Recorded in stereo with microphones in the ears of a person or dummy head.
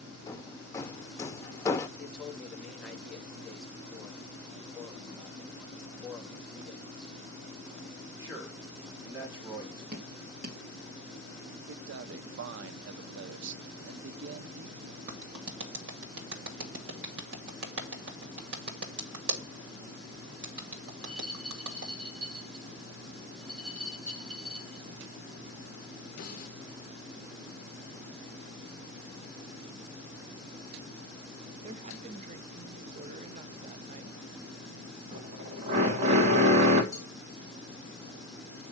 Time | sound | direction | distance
0.3 | hammering | 20° left (ahead or behind) | 0.6 m
2.0 | a man speaking | centre (ahead or behind) | 2 m
8.2 | a man speaking | 15° right (ahead or behind) | 3.5 m
9.9 | dripping | 50° right (ahead or behind) | 1.6 m
11.5 | a man speaking | 70° right (ahead or behind) | 0.6 m
15.1 | a clap | 70° right (ahead or behind) | 1.8 m
20.9 | a rattle | 55° right (ahead or behind) | 5 m
26.2 | a snare drum | 50° left (ahead or behind) | 1.1 m
31.6 | a woman speaking | 35° right (ahead or behind) | 0.7 m
35.1 | a drill | 45° right (ahead or behind) | 1.6 m
36.9 | a cowbell | 60° right (ahead or behind) | 4 m